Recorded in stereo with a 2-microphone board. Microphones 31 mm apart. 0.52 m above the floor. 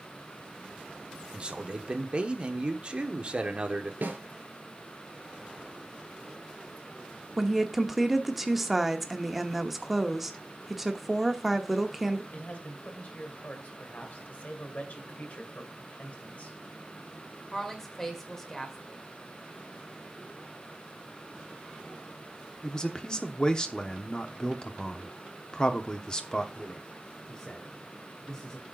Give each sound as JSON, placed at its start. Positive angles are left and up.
{"t": 1.3, "sound": "a man speaking", "side_deg": -35, "distance_m": 1.0}
{"t": 4.0, "sound": "a snare drum", "side_deg": -80, "distance_m": 2.5}
{"t": 7.4, "sound": "a woman speaking", "side_deg": -5, "distance_m": 0.9}
{"t": 12.3, "sound": "a man speaking", "side_deg": 60, "distance_m": 2.0}
{"t": 17.5, "sound": "a woman speaking", "side_deg": 10, "distance_m": 1.6}
{"t": 22.6, "sound": "a man speaking", "side_deg": 30, "distance_m": 0.9}
{"t": 26.6, "sound": "a man speaking", "side_deg": 20, "distance_m": 1.6}